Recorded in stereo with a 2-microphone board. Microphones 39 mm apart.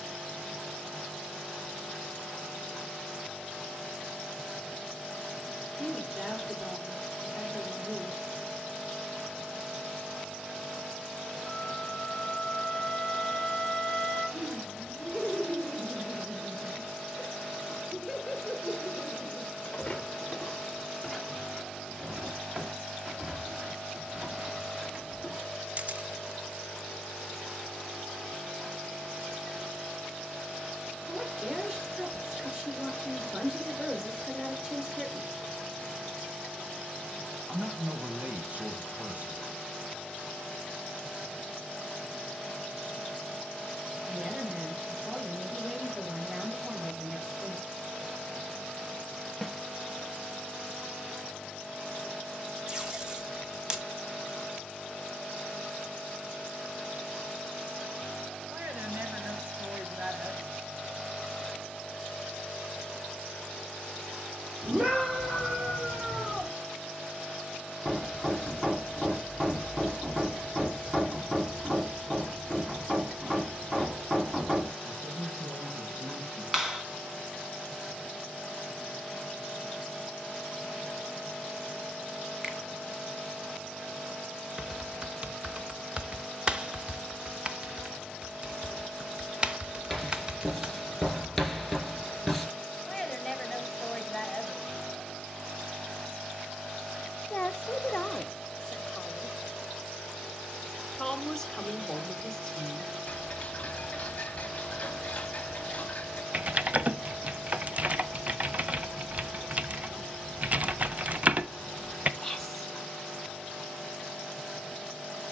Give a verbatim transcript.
Quem me dera que não era luz. There's she walked in bunches of roses cut out of Tim's curtain. I'm not an overlaid sort of person. The other man who saw you may be waiting for one round the corner of the next street. Why are there never enough stories about ugly? Never know stories about ugly people. Yes, so did I, said Collie. Tom was coming home with his tea.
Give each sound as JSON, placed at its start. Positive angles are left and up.
{"t": 5.8, "sound": "a woman speaking", "side_deg": -30, "distance_m": 8.0}
{"t": 11.5, "sound": "a flute", "side_deg": 20, "distance_m": 3.0}
{"t": 14.3, "sound": "laughter", "side_deg": 0, "distance_m": 5.0}
{"t": 19.6, "sound": "footsteps", "side_deg": 35, "distance_m": 0.9}
{"t": 25.8, "sound": "a camera shutter", "side_deg": -40, "distance_m": 0.7}
{"t": 31.1, "sound": "a woman speaking", "side_deg": -20, "distance_m": 5.5}
{"t": 37.5, "sound": "a man speaking", "side_deg": -40, "distance_m": 1.6}
{"t": 44.1, "sound": "a woman speaking", "side_deg": -15, "distance_m": 6.5}
{"t": 49.4, "sound": "a snare drum", "side_deg": 5, "distance_m": 0.7}
{"t": 52.7, "sound": "tape being pulled", "side_deg": -20, "distance_m": 1.5}
{"t": 58.5, "sound": "a woman speaking", "side_deg": -55, "distance_m": 2.0}
{"t": 64.6, "sound": "a scream", "side_deg": -30, "distance_m": 7.5}
{"t": 67.8, "sound": "hammering", "side_deg": -10, "distance_m": 1.8}
{"t": 74.8, "sound": "a man speaking", "side_deg": -65, "distance_m": 2.5}
{"t": 76.5, "sound": "a clap", "side_deg": -10, "distance_m": 1.8}
{"t": 82.4, "sound": "a finger snap", "side_deg": -15, "distance_m": 1.5}
{"t": 84.6, "sound": "typing on a keyboard", "side_deg": -25, "distance_m": 1.1}
{"t": 89.9, "sound": "writing", "side_deg": 0, "distance_m": 4.0}
{"t": 92.9, "sound": "a woman speaking", "side_deg": 5, "distance_m": 1.8}
{"t": 97.3, "sound": "a woman speaking", "side_deg": 25, "distance_m": 1.0}
{"t": 100.9, "sound": "a woman speaking", "side_deg": 15, "distance_m": 1.1}
{"t": 103.1, "sound": "ticking", "side_deg": 40, "distance_m": 0.5}
{"t": 106.3, "sound": "typing on a keyboard", "side_deg": -40, "distance_m": 0.5}
{"t": 112.2, "sound": "whispering", "side_deg": 5, "distance_m": 1.2}